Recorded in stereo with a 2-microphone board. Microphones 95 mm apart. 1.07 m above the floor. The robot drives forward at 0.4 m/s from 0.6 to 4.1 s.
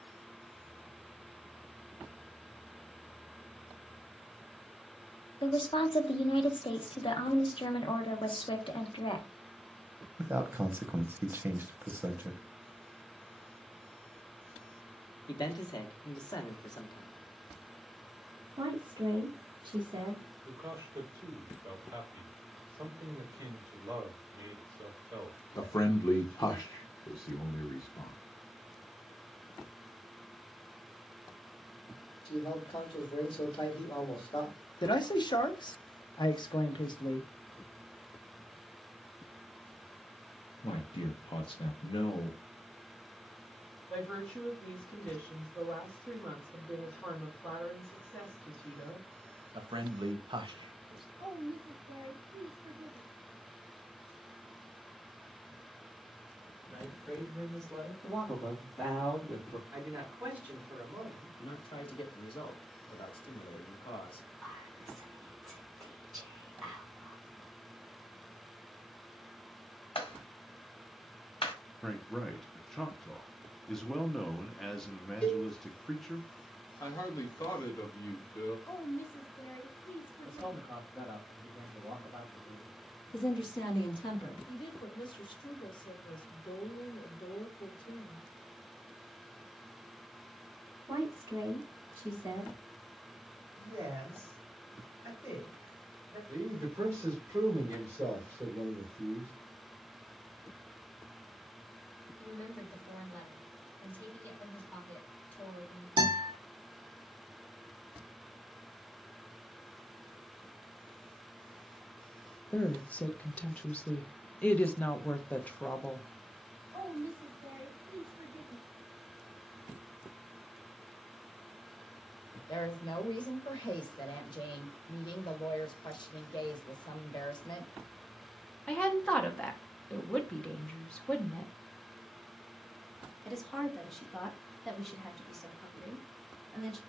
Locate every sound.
5.4 s a woman speaking: 60° left (ahead or behind), 0.9 m
10.2 s a man speaking: 20° right (ahead or behind), 0.7 m
15.3 s a man speaking: 45° left (ahead or behind), 0.9 m
18.6 s a woman speaking: 55° right (ahead or behind), 0.9 m
20.4 s a man speaking: 30° right (ahead or behind), 3 m
25.6 s a man speaking: 35° left (ahead or behind), 0.5 m
32.2 s a man speaking: 50° left (ahead or behind), 1.4 m
34.8 s a man speaking: 55° left (ahead or behind), 0.7 m
40.6 s a man speaking: 70° left (ahead or behind), 0.6 m
43.9 s a woman speaking: centre (ahead or behind), 1.8 m
49.5 s a man speaking: 60° right (ahead or behind), 0.7 m
51.2 s a woman speaking: 70° right (ahead or behind), 2.5 m
56.6 s a man speaking: 5° left (ahead or behind), 2.5 m
58.0 s a man speaking: centre (ahead or behind), 1.8 m
59.7 s a man speaking: 25° right (ahead or behind), 3.5 m
61.4 s a man speaking: 65° left (ahead or behind), 1.3 m
64.4 s whispering: centre (ahead or behind), 2.5 m
70.0 s a clap: 70° left (ahead or behind), 1.1 m
71.8 s a man speaking: 5° left (ahead or behind), 0.6 m
75.2 s a cowbell: 10° left (ahead or behind), 2 m
76.8 s a man speaking: 35° left (ahead or behind), 1.2 m
78.7 s a woman speaking: 25° left (ahead or behind), 0.9 m
80.2 s a man speaking: 5° right (ahead or behind), 1.5 m
83.1 s a woman speaking: 55° left (ahead or behind), 1.8 m
84.5 s a woman speaking: 55° left (ahead or behind), 1.0 m
90.9 s a woman speaking: 30° right (ahead or behind), 3.5 m
93.5 s a woman speaking: 25° right (ahead or behind), 3.5 m
96.3 s a man speaking: 30° right (ahead or behind), 3.5 m
102.2 s a woman speaking: 20° left (ahead or behind), 2.5 m
106.0 s a guitar: 55° right (ahead or behind), 1.1 m
112.5 s a woman speaking: 15° left (ahead or behind), 0.7 m
116.7 s a woman speaking: 25° right (ahead or behind), 3.5 m
122.5 s a woman speaking: 50° left (ahead or behind), 1.0 m
128.7 s a woman speaking: 10° left (ahead or behind), 0.9 m
133.2 s a woman speaking: 5° left (ahead or behind), 1.2 m